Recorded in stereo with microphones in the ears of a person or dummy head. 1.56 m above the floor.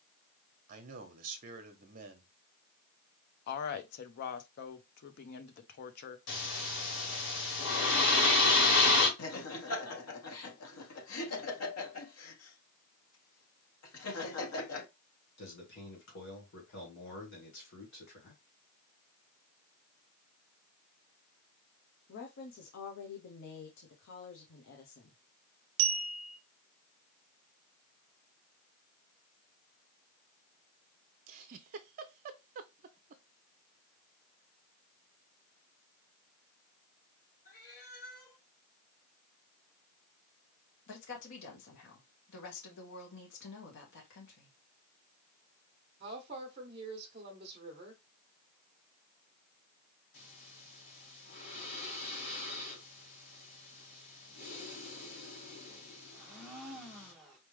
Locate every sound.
0.7 s a man speaking: 40° right (ahead or behind), 1.1 m
3.5 s a woman speaking: 50° left (ahead or behind), 0.8 m
6.3 s breathing: 65° left (ahead or behind), 3 m
9.2 s laughter: 85° left, 1.7 m
15.4 s a man speaking: 65° left (ahead or behind), 1.9 m
22.1 s a woman speaking: 65° left (ahead or behind), 1.0 m
25.8 s a clink: 55° right (ahead or behind), 0.6 m
31.3 s a giggle: 45° right (ahead or behind), 0.6 m
37.5 s a cat meowing: 45° left (ahead or behind), 3 m
40.9 s a woman speaking: 65° left (ahead or behind), 1.9 m
46.0 s a woman speaking: 25° right (ahead or behind), 1.2 m
50.1 s breathing: 50° left (ahead or behind), 2.5 m
56.1 s a blender: centre (ahead or behind), 0.8 m